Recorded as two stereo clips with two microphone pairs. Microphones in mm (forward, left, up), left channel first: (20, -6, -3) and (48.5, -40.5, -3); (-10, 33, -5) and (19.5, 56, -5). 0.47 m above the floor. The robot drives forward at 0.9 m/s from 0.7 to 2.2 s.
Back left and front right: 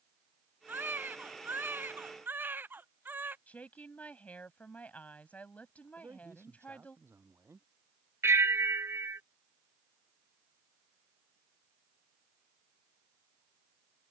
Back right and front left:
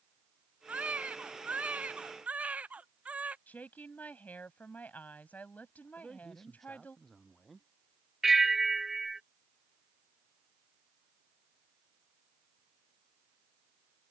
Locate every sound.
0.7 s a baby crying: 10° right
3.5 s a woman speaking: 175° right
6.0 s a man speaking: 55° right
8.2 s a bell: 45° right